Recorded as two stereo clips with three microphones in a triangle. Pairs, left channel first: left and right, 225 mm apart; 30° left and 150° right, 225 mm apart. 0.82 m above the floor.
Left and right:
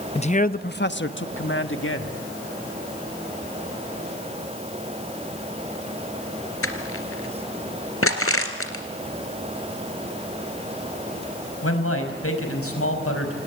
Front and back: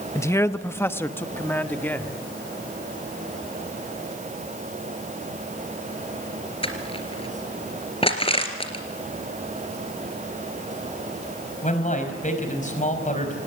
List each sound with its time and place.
0.1 s a man speaking: 90° left, 0.7 m; by 2.2 s 110° left, 1.9 m
6.6 s crushing: 95° left, 2.5 m
11.6 s a man speaking: 85° left, 5 m